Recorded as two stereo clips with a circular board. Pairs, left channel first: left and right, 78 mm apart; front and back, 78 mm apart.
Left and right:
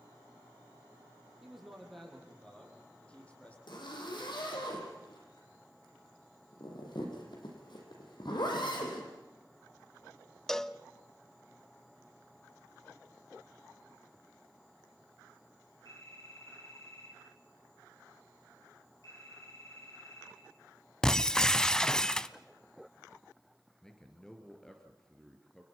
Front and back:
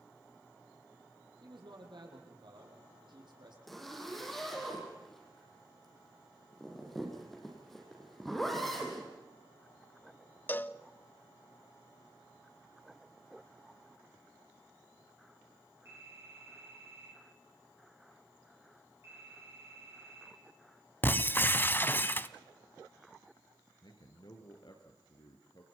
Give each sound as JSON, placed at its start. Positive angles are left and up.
{"t": 1.4, "sound": "a man speaking", "azimuth_deg": -175, "distance_m": 6.5}
{"t": 3.7, "sound": "a zipper", "azimuth_deg": 90, "distance_m": 6.0}
{"t": 10.5, "sound": "a cowbell", "azimuth_deg": 15, "distance_m": 0.6}
{"t": 15.8, "sound": "a phone ringing", "azimuth_deg": 125, "distance_m": 8.0}
{"t": 21.0, "sound": "breaking glass", "azimuth_deg": 20, "distance_m": 0.6}
{"t": 23.8, "sound": "a man speaking", "azimuth_deg": 10, "distance_m": 4.0}